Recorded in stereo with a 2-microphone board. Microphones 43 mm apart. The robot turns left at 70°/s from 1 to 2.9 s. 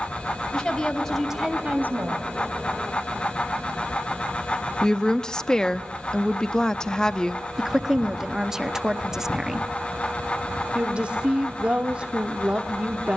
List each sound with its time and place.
0.5 s a woman speaking: 15° left, 3 m; by 2.3 s 75° right, 3 m
4.8 s a woman speaking: 15° left (ahead or behind), 0.7 m
7.6 s a woman speaking: 10° right (ahead or behind), 0.9 m
10.8 s a woman speaking: 25° right (ahead or behind), 1.2 m